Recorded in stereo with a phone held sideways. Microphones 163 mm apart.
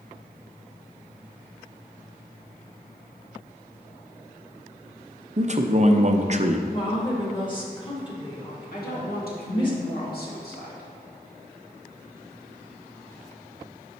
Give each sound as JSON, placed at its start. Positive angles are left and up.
{"t": 5.4, "sound": "a man speaking", "side_deg": -45, "distance_m": 0.5}
{"t": 6.7, "sound": "a woman speaking", "side_deg": 30, "distance_m": 1.7}
{"t": 8.7, "sound": "a woman speaking", "side_deg": 70, "distance_m": 1.8}